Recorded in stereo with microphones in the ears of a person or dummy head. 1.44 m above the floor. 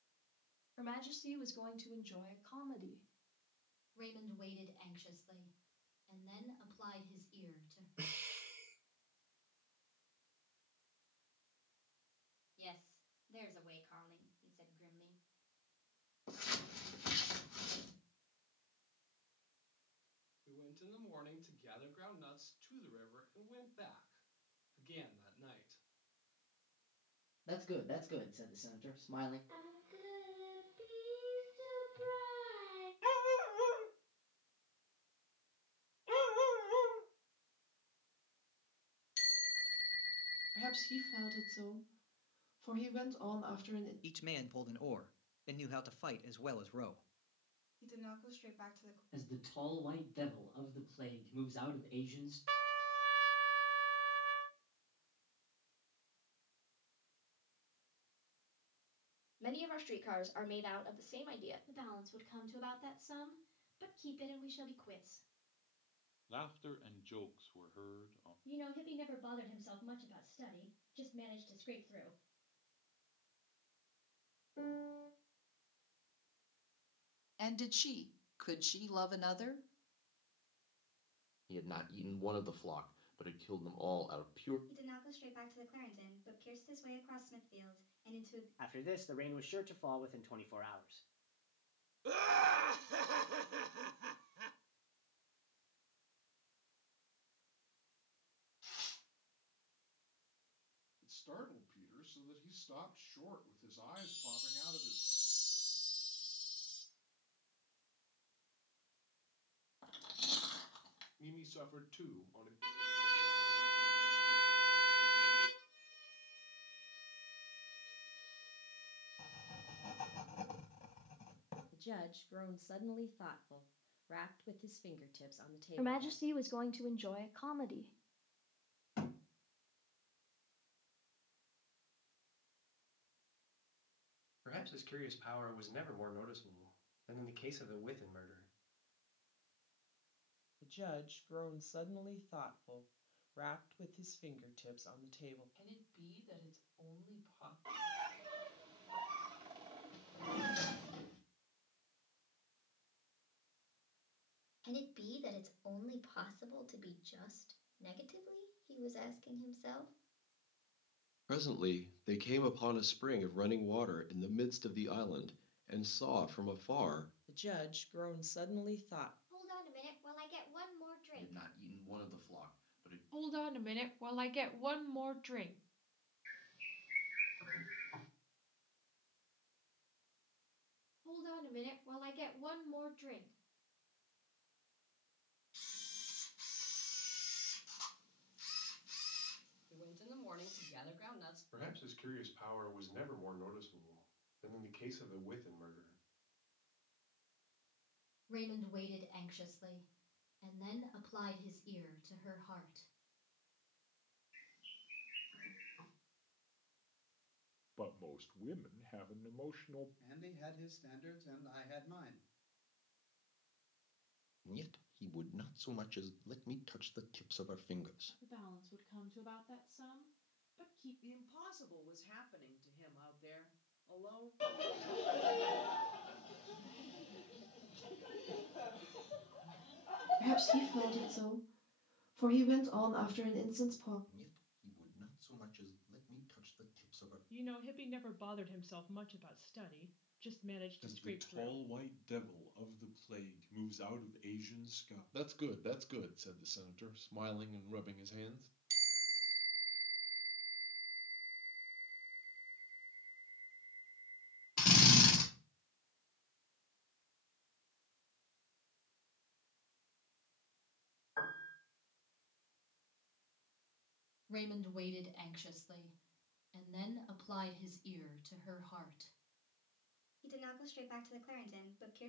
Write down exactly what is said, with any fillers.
Her Majesty was going to enjoy a comedy. Raymond waited anxiously, and then applied his ear to her. Yes, there's a way, Carling, he said grimly. We went in the morning to gather ground nuts to the river and went back again that night. That's good, that's good, said the senator, smiling. I'm gonna be surprised. Perhaps he felt it so, for he went on after an... Each man pulled an oar, and knew how to fight as well as row. He did not go straight back to the... As the tall white devil of the plague moves out of Asians... Many of our streetcars are made out of the same idea. The balance would come to about that sum, but keep it and we shall be quits. Laughter and jokes were heard on... You know, Hippie never bothered himself much about study, just managed to scrape through. And did she? Could she love another? He had not eaten one of the flock, but had killed them all out of pure... He did not go straight back to the Clarendon, but pierced his way across Smithfield and into... After this, the rain was sure to fall within twenty-four hours. It startled Peter so that he stopped short with his eyes popping out of his... Mimi suffered too on a... The judge, grown suddenly thoughtful, rapped with his fingertips on the table. Her Majesty was going to enjoy a comedy. Perhaps his curious power was never more noticeable than in the case of the Withan murder. The judge, grown suddenly thoughtful, rapped with his fingertips on the table. Can it be that it's only possible? Can it be that it's only possible to be just negatively? He was asking himself. Presently they came upon a spring of running water in the midst of the island, and saw from afar... The judge, grown suddenly thought... Hold on a minute while I get one more drink. He had not eaten one of the flock, but... It... Hold on a minute while I get one more drink. Hold on a minute while I get one more drink. We went in the morning to gather ground nuts. Perhaps his curious power was never more noticeable than in the case of the Withan murder. Raymond waited anxiously, and then applied his ear to her heart. But most women have an emotional... Andy had his standards, and I had mine. And yet he would not so much as let me touch the tips of her fingers. The balance would come to about that sum, but keep... The impossible was happening to him out there, alone. Perhaps he felt it so, for he went on after an instant's pause. And yet he would not so much as let me touch the tips of her... You know, Hippie never bothered himself much about study, just managed to As scrape through. As the tall white devil of the plague moves out of Asian sky. That's good, that's good, said the senator, smiling and rubbing his hands. Raymond waited anxiously, and then applied his ear to her heart. He did not go straight back to the Clarendon, but pierced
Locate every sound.
0.8 s a woman speaking: 55° left (ahead or behind), 1.4 m; by 3.0 s 40° left (ahead or behind), 3.5 m
4.0 s a woman speaking: 30° left (ahead or behind), 3 m
8.0 s breathing: 15° right (ahead or behind), 0.6 m
12.6 s a woman speaking: 35° left (ahead or behind), 3.5 m
16.3 s scissors: 60° left (ahead or behind), 2.5 m
20.5 s a man speaking: 45° left (ahead or behind), 4.5 m
27.5 s a man speaking: 40° left (ahead or behind), 2.0 m
29.5 s singing: 20° right (ahead or behind), 1.6 m
33.0 s a dog barking: 30° left (ahead or behind), 1.9 m
39.2 s a bell: 55° left (ahead or behind), 5.5 m
40.5 s a woman speaking: 30° left (ahead or behind), 2.5 m
44.0 s a man speaking: 70° left (ahead or behind), 0.6 m
47.8 s a woman speaking: 55° left (ahead or behind), 5 m
49.1 s a man speaking: 50° left (ahead or behind), 2.5 m
52.5 s a trumpet: 65° right (ahead or behind), 0.5 m
59.4 s a woman speaking: 40° left (ahead or behind), 3.5 m
61.7 s a woman speaking: 45° left (ahead or behind), 3.5 m
66.3 s a man speaking: 35° left (ahead or behind), 0.6 m
68.5 s a woman speaking: 40° left (ahead or behind), 2.5 m
74.6 s a piano: 45° left (ahead or behind), 2.5 m
77.4 s a woman speaking: 75° left (ahead or behind), 0.8 m
81.5 s a man speaking: 25° left (ahead or behind), 0.8 m
84.7 s a woman speaking: 50° left (ahead or behind), 4.5 m
88.6 s a man speaking: 55° left (ahead or behind), 0.6 m
92.0 s laughter: 55° right (ahead or behind), 0.5 m
98.6 s tearing paper: 60° left (ahead or behind), 2.5 m
101.0 s a man speaking: 40° left (ahead or behind), 2 m
104.0 s a chime: 30° left (ahead or behind), 1.7 m
109.8 s chewing: 25° left (ahead or behind), 2 m
111.2 s a man speaking: 40° left (ahead or behind), 3 m
112.6 s a violin: 30° right (ahead or behind), 1.1 m
115.6 s a violin: 65° left (ahead or behind), 3.5 m
119.2 s writing: 35° left (ahead or behind), 0.9 m
121.7 s a woman speaking: 55° left (ahead or behind), 0.6 m
125.8 s a woman speaking: 5° left (ahead or behind), 0.6 m
129.0 s a thud: 50° left (ahead or behind), 3.5 m
134.4 s a man speaking: 65° left (ahead or behind), 2.5 m
140.6 s a woman speaking: 40° left (ahead or behind), 0.9 m
145.6 s a woman speaking: 35° left (ahead or behind), 4.5 m
147.7 s a squeak: 25° right (ahead or behind), 1.1 m
149.9 s a drawer: 35° left (ahead or behind), 2.5 m
154.6 s a woman speaking: 60° left (ahead or behind), 2 m
161.3 s a man speaking: 50° left (ahead or behind), 0.7 m
167.3 s a woman speaking: 40° left (ahead or behind), 0.7 m
169.3 s a woman speaking: 45° left (ahead or behind), 5 m
171.1 s a man speaking: 45° left (ahead or behind), 2.5 m
173.1 s a woman speaking: centre (ahead or behind), 1.2 m
176.2 s a bird: 5° left (ahead or behind), 1.9 m
181.1 s a woman speaking: 45° left (ahead or behind), 3.5 m
185.5 s a camera shutter: 50° left (ahead or behind), 3 m
189.7 s a man speaking: 35° left (ahead or behind), 5 m
191.5 s a man speaking: 45° left (ahead or behind), 4.5 m
198.3 s a woman speaking: 65° left (ahead or behind), 1.9 m
204.3 s a bird: 70° left (ahead or behind), 3 m
207.8 s a man speaking: 5° left (ahead or behind), 0.5 m
210.0 s a man speaking: 65° left (ahead or behind), 4 m
214.4 s a man speaking: 35° left (ahead or behind), 0.6 m
218.2 s a woman speaking: 30° left (ahead or behind), 1.7 m
221.0 s a woman speaking: 65° left (ahead or behind), 1.2 m
224.4 s laughter: 30° left (ahead or behind), 0.9 m
230.2 s a woman speaking: 40° left (ahead or behind), 2.5 m
234.1 s a man speaking: 55° left (ahead or behind), 3.5 m
237.3 s a woman speaking: centre (ahead or behind), 1.1 m
240.8 s a man speaking: 50° left (ahead or behind), 1.1 m
245.1 s a man speaking: 35° right (ahead or behind), 1.0 m
248.7 s a bell: 20° right (ahead or behind), 0.8 m
254.6 s a drill: 40° left (ahead or behind), 3 m
261.2 s a piano: 20° left (ahead or behind), 3 m
264.3 s a woman speaking: 30° left (ahead or behind), 2 m
270.2 s a woman speaking: 55° left (ahead or behind), 2 m